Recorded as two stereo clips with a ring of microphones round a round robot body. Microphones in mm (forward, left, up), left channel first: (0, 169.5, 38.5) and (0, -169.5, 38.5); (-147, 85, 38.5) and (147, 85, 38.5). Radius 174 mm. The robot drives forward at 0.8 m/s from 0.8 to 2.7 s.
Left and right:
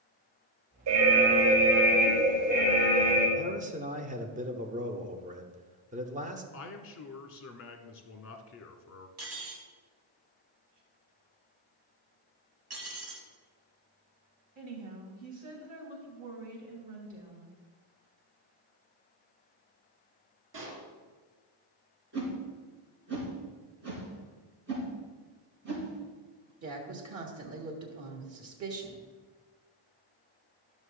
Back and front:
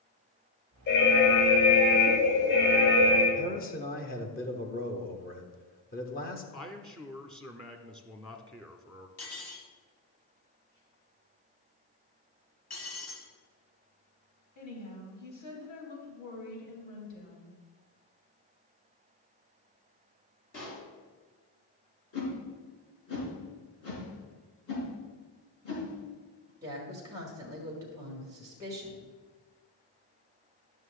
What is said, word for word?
Harris and I had a bit of a row over it, but at last I am sure Sir Magnus will not care for... Anyhow, he said that I looked worried and run down. Jack was constantly looked upon with suspicion.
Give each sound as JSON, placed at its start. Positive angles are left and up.
{"t": 0.9, "sound": "an alarm", "azimuth_deg": -125, "distance_m": 1.3}
{"t": 3.4, "sound": "a man speaking", "azimuth_deg": -140, "distance_m": 0.9}
{"t": 6.5, "sound": "a man speaking", "azimuth_deg": 95, "distance_m": 1.0}
{"t": 9.2, "sound": "cutlery clinking", "azimuth_deg": -135, "distance_m": 1.8}
{"t": 14.6, "sound": "a woman speaking", "azimuth_deg": -155, "distance_m": 3.0}
{"t": 20.5, "sound": "a pop", "azimuth_deg": -125, "distance_m": 2.5}
{"t": 22.1, "sound": "a whoosh", "azimuth_deg": -150, "distance_m": 4.0}
{"t": 26.6, "sound": "a woman speaking", "azimuth_deg": -75, "distance_m": 1.4}